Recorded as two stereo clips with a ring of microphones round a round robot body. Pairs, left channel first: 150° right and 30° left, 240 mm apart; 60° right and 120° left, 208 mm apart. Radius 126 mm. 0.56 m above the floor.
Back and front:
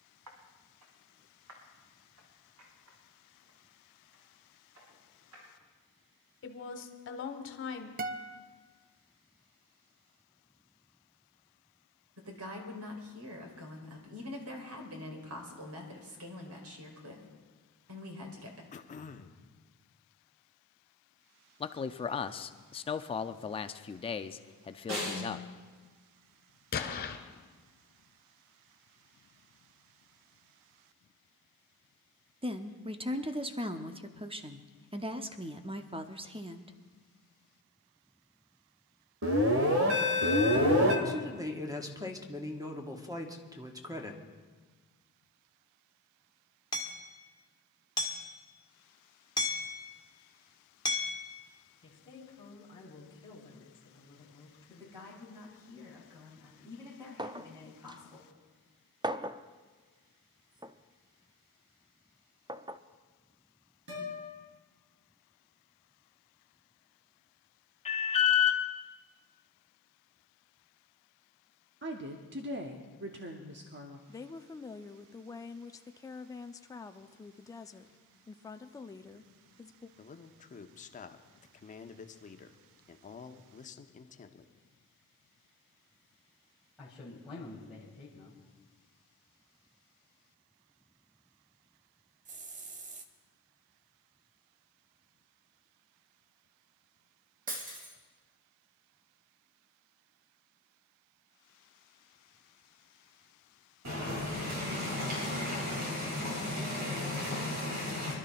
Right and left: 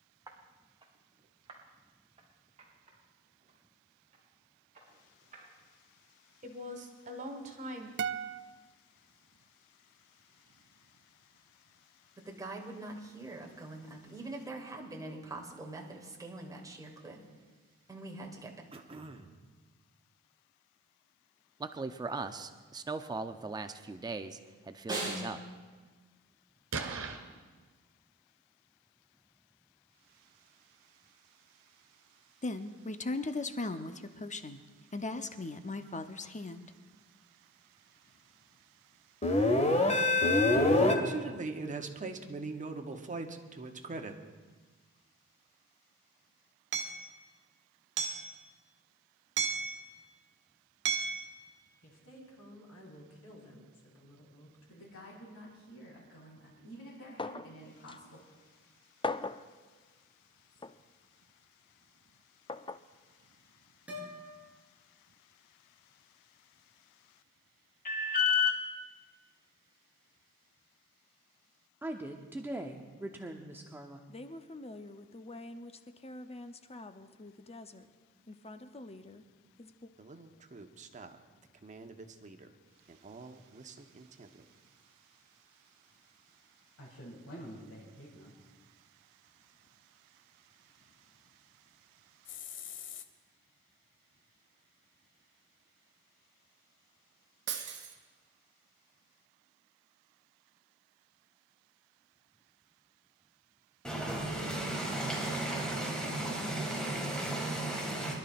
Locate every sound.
0.3 s footsteps: 50° left, 3 m; by 5.4 s 65° left, 7.5 m
6.4 s a woman speaking: 175° left, 1.5 m
8.0 s a guitar: 85° left, 0.5 m
12.2 s a woman speaking: 45° left, 3 m
18.7 s throat clearing: 170° left, 1.0 m
21.6 s a man speaking: 170° left, 0.6 m
24.9 s a snare drum: 50° left, 8.5 m
26.7 s an explosion: 155° left, 1.4 m
32.4 s a woman speaking: 25° right, 0.8 m
39.2 s an alarm: 5° right, 1.9 m
41.0 s a man speaking: 95° left, 1.4 m
46.7 s hammering: 140° left, 1.4 m
51.8 s a woman speaking: 80° right, 4 m
54.7 s a woman speaking: 45° right, 4.5 m
57.2 s a clink: 20° right, 0.5 m
63.9 s a guitar: 35° left, 7.5 m
67.8 s an alarm: 95° right, 1.4 m
71.8 s a woman speaking: 45° left, 1.0 m
74.1 s a woman speaking: 85° right, 0.7 m
80.0 s a man speaking: 160° left, 1.0 m
86.8 s a man speaking: 55° right, 3.5 m
92.2 s a hiss: 30° right, 0.9 m
97.5 s breaking glass: 85° left, 2 m
103.8 s boiling: 25° left, 4 m